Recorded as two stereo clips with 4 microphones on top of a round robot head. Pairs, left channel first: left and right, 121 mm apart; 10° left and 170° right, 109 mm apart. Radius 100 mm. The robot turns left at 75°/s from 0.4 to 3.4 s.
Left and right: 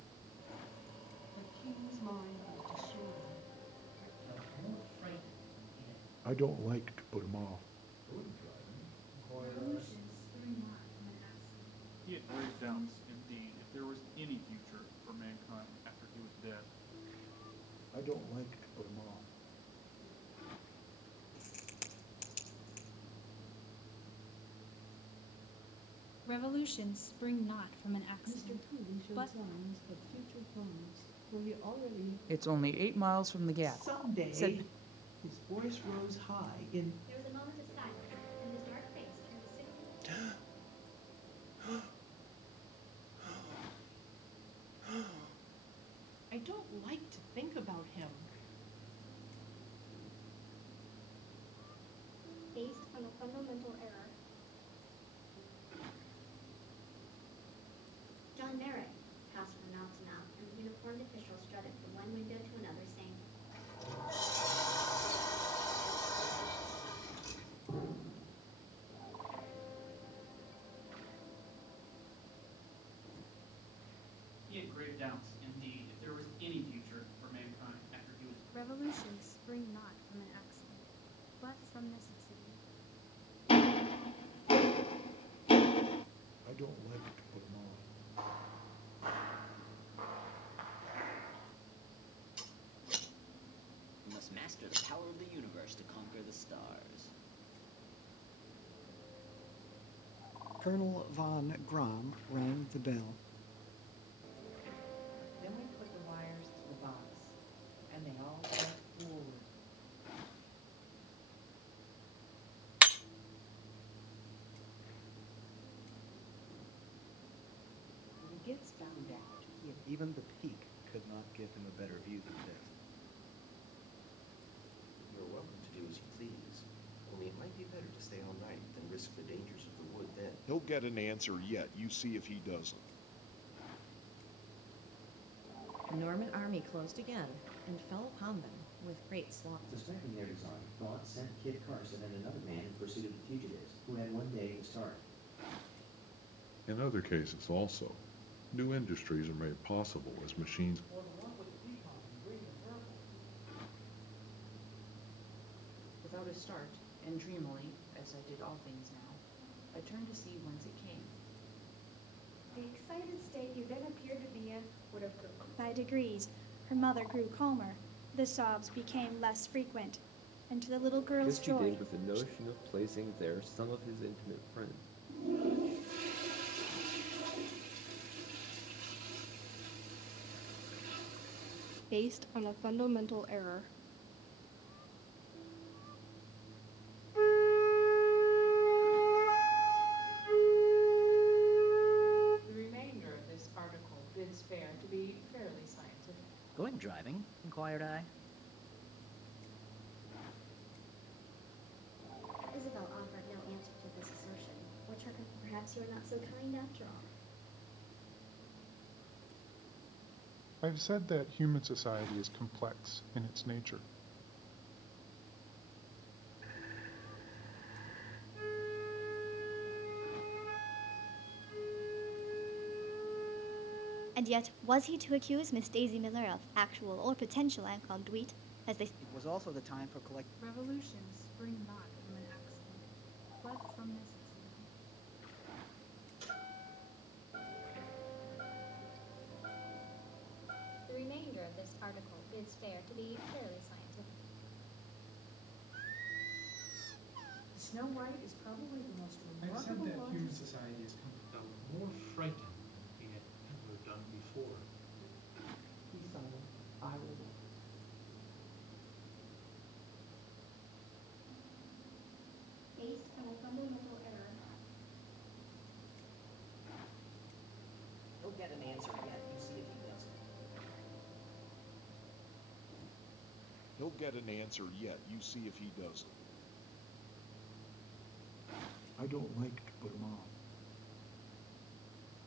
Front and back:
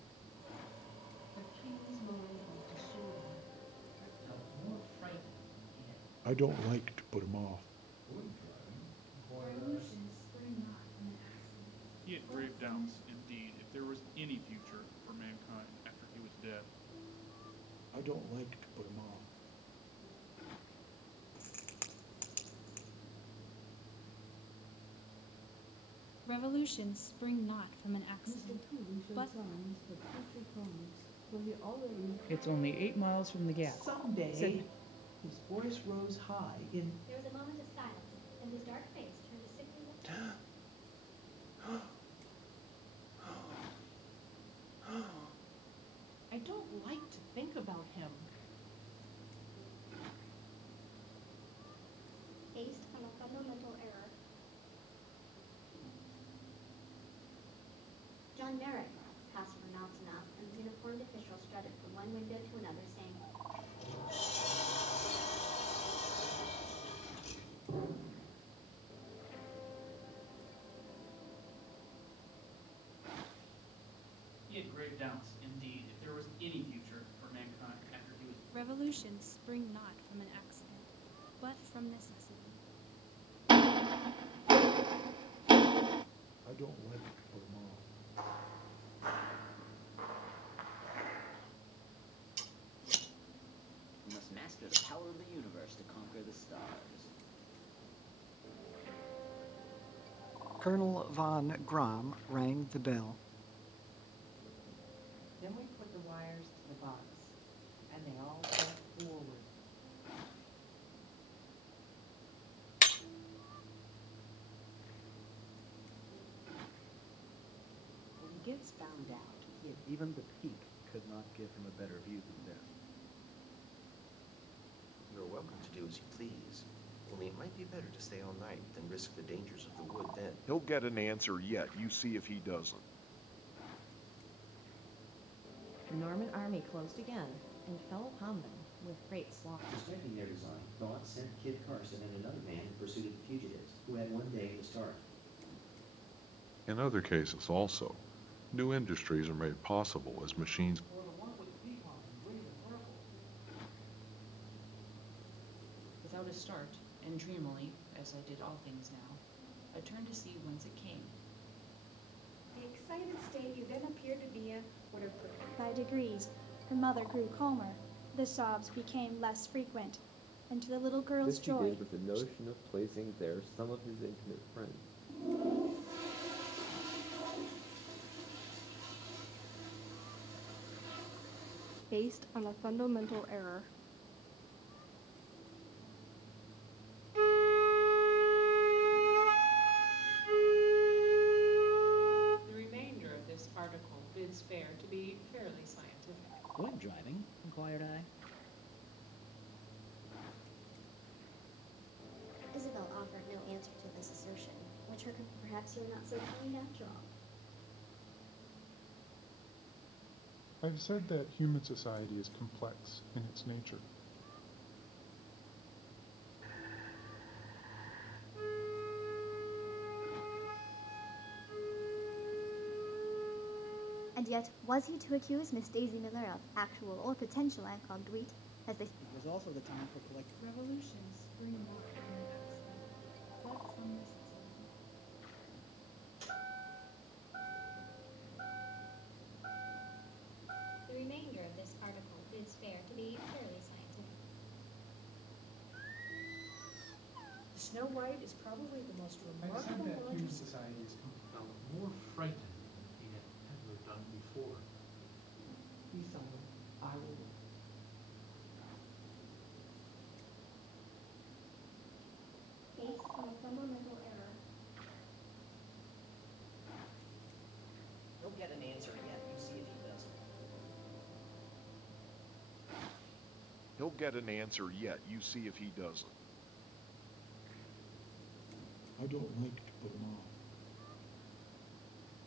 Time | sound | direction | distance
1.4 | a woman speaking | 50° left | 5 m
4.2 | a man speaking | 140° right | 7.5 m
6.2 | a man speaking | 170° right | 0.6 m
8.1 | a man speaking | 150° right | 7 m
9.4 | a woman speaking | 145° right | 7.5 m
12.1 | a man speaking | 160° right | 1.3 m
17.9 | a man speaking | 165° left | 1.7 m
21.4 | a crack | 80° left | 2.5 m
26.3 | a woman speaking | 45° left | 1.2 m
28.3 | a woman speaking | 100° right | 1.3 m
32.3 | a woman speaking | 30° right | 0.6 m
33.6 | a woman speaking | 125° right | 2 m
37.1 | a woman speaking | 125° right | 6.5 m
40.0 | a gasp | 90° right | 0.9 m
46.3 | a woman speaking | 125° right | 1.9 m
52.5 | a woman speaking | 175° right | 4 m
58.4 | a woman speaking | 130° right | 6 m
63.5 | a sliding door | 30° left | 2.5 m
67.7 | an explosion | 165° left | 5 m
74.5 | a man speaking | 140° right | 8.5 m
78.5 | a woman speaking | 160° left | 0.9 m
83.5 | ticking | 140° left | 0.6 m
86.5 | a man speaking | 100° right | 1.1 m
88.2 | footsteps | 145° right | 3.5 m
92.4 | scissors | 175° right | 1.4 m
94.0 | a man speaking | 75° right | 1.5 m
100.6 | a man speaking | 90° left | 0.6 m
105.4 | a woman speaking | 125° right | 3.5 m
108.4 | crumpling | 150° left | 2.5 m
112.8 | breaking glass | 10° right | 1.0 m
118.2 | a woman speaking | 140° left | 2.5 m
119.9 | a man speaking | 90° right | 1.0 m
125.1 | a man speaking | 95° left | 2.5 m
130.5 | a man speaking | 80° left | 0.5 m
135.9 | a woman speaking | 85° right | 0.9 m
139.7 | a man speaking | 160° right | 4 m
146.7 | a man speaking | 105° left | 0.8 m
150.9 | a man speaking | 155° right | 5.5 m
156.0 | a woman speaking | 165° left | 3.5 m
162.5 | a woman speaking | 175° right | 6 m
165.6 | a woman speaking | 120° right | 0.8 m
171.2 | a man speaking | 90° right | 0.8 m
175.1 | a toilet flushing | 100° right | 2 m
181.9 | a woman speaking | 105° right | 0.5 m
187.2 | a flute | 165° left | 1.6 m
192.5 | a woman speaking | 160° left | 5 m
196.6 | a man speaking | straight ahead | 1.0 m
202.5 | a woman speaking | 170° left | 3 m
205.4 | a woman speaking | 125° right | 4.5 m
210.6 | a man speaking | 40° right | 0.8 m
216.4 | a bird | 120° right | 6 m
218.3 | a flute | 125° right | 10 m
224.2 | a woman speaking | 55° right | 0.6 m
229.0 | a man speaking | 5° left | 0.7 m
230.4 | a woman speaking | 15° left | 1.4 m
236.2 | a chime | 140° right | 7 m
240.9 | a woman speaking | 35° left | 2.5 m
245.7 | singing | 85° right | 0.7 m
247.5 | a woman speaking | 165° left | 4 m
249.4 | a man speaking | 110° right | 5.5 m
251.3 | a man speaking | 100° right | 4.5 m
255.9 | a woman speaking | 160° right | 2.5 m
262.8 | a woman speaking | 115° right | 4 m
268.2 | a man speaking | 160° right | 6.5 m
273.8 | a man speaking | 115° left | 0.7 m
279.0 | a man speaking | 20° left | 2.5 m